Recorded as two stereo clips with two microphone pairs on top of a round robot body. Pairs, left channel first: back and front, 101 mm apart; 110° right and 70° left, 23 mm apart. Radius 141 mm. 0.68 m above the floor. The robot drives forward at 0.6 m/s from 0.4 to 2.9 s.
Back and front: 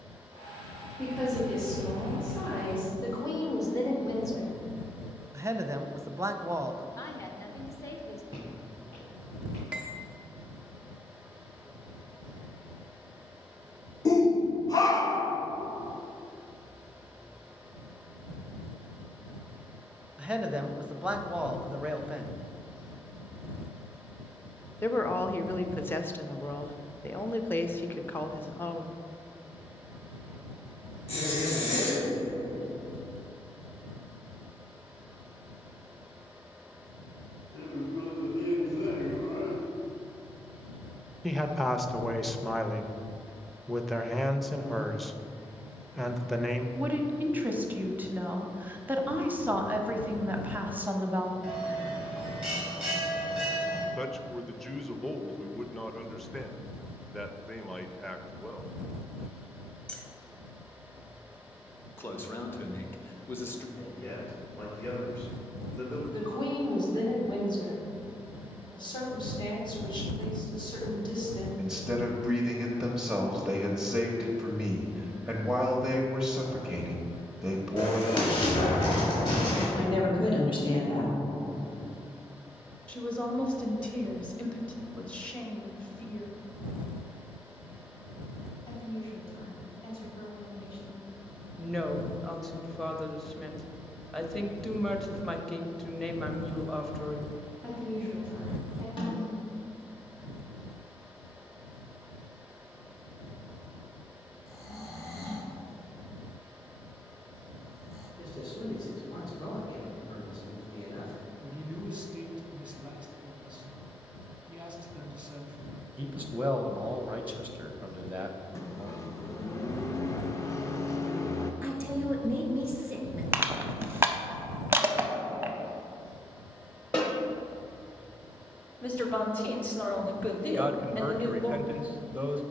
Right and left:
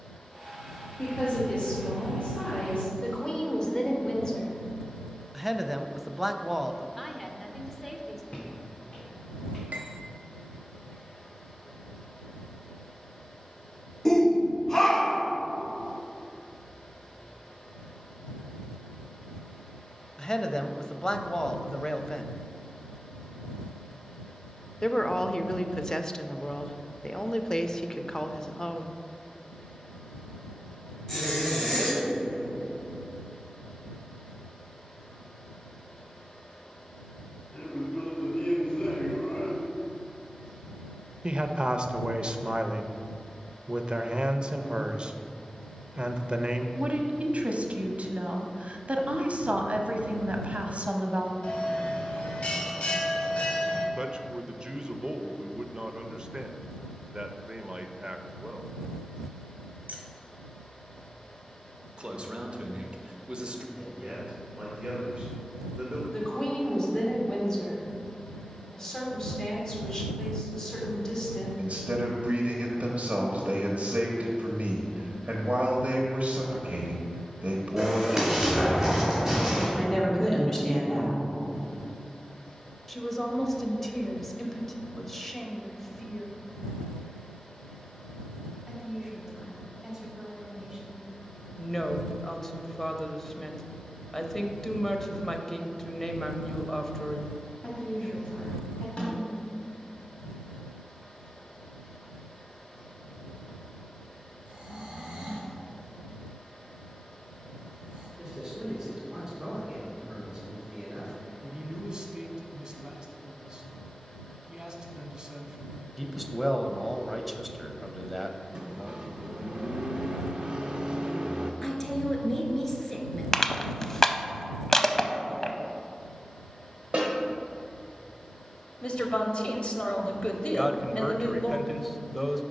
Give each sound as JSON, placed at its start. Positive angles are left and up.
{"t": 1.0, "sound": "a woman speaking", "azimuth_deg": -85, "distance_m": 2.0}
{"t": 3.0, "sound": "a woman speaking", "azimuth_deg": -140, "distance_m": 1.4}
{"t": 5.3, "sound": "a man speaking", "azimuth_deg": -35, "distance_m": 0.5}
{"t": 7.0, "sound": "a woman speaking", "azimuth_deg": -160, "distance_m": 0.8}
{"t": 8.3, "sound": "footsteps", "azimuth_deg": -140, "distance_m": 2.0}
{"t": 9.7, "sound": "cutlery clinking", "azimuth_deg": 80, "distance_m": 0.7}
{"t": 14.1, "sound": "a shout", "azimuth_deg": -150, "distance_m": 0.7}
{"t": 20.2, "sound": "a man speaking", "azimuth_deg": -80, "distance_m": 0.6}
{"t": 24.8, "sound": "a woman speaking", "azimuth_deg": -125, "distance_m": 0.5}
{"t": 31.1, "sound": "a zipper", "azimuth_deg": 180, "distance_m": 1.8}
{"t": 37.5, "sound": "a man speaking", "azimuth_deg": -130, "distance_m": 1.7}
{"t": 41.2, "sound": "a man speaking", "azimuth_deg": 95, "distance_m": 0.6}
{"t": 46.8, "sound": "a woman speaking", "azimuth_deg": 70, "distance_m": 0.8}
{"t": 51.4, "sound": "a bell", "azimuth_deg": -80, "distance_m": 0.6}
{"t": 54.0, "sound": "a man speaking", "azimuth_deg": 100, "distance_m": 0.6}
{"t": 59.9, "sound": "keys jangling", "azimuth_deg": 100, "distance_m": 1.0}
{"t": 62.0, "sound": "a man speaking", "azimuth_deg": 120, "distance_m": 0.8}
{"t": 63.8, "sound": "a man speaking", "azimuth_deg": 135, "distance_m": 1.3}
{"t": 66.1, "sound": "a woman speaking", "azimuth_deg": -155, "distance_m": 1.8}
{"t": 71.6, "sound": "a man speaking", "azimuth_deg": 85, "distance_m": 0.7}
{"t": 77.8, "sound": "an explosion", "azimuth_deg": 150, "distance_m": 2.0}
{"t": 79.8, "sound": "a woman speaking", "azimuth_deg": -170, "distance_m": 1.4}
{"t": 82.9, "sound": "a woman speaking", "azimuth_deg": -125, "distance_m": 1.0}
{"t": 88.7, "sound": "a woman speaking", "azimuth_deg": 150, "distance_m": 2.0}
{"t": 91.6, "sound": "a woman speaking", "azimuth_deg": -100, "distance_m": 0.8}
{"t": 97.6, "sound": "a woman speaking", "azimuth_deg": -110, "distance_m": 1.7}
{"t": 99.0, "sound": "a snare drum", "azimuth_deg": -140, "distance_m": 1.1}
{"t": 104.5, "sound": "snoring", "azimuth_deg": 120, "distance_m": 1.1}
{"t": 108.2, "sound": "a man speaking", "azimuth_deg": 140, "distance_m": 1.9}
{"t": 111.4, "sound": "a man speaking", "azimuth_deg": 55, "distance_m": 1.1}
{"t": 116.0, "sound": "a man speaking", "azimuth_deg": -55, "distance_m": 0.6}
{"t": 118.5, "sound": "a microwave", "azimuth_deg": 130, "distance_m": 0.5}
{"t": 121.6, "sound": "a woman speaking", "azimuth_deg": -70, "distance_m": 1.2}
{"t": 123.3, "sound": "crushing", "azimuth_deg": -60, "distance_m": 0.6}
{"t": 126.9, "sound": "a snare drum", "azimuth_deg": 100, "distance_m": 0.8}
{"t": 128.8, "sound": "a woman speaking", "azimuth_deg": -110, "distance_m": 1.0}
{"t": 130.5, "sound": "a man speaking", "azimuth_deg": -60, "distance_m": 0.6}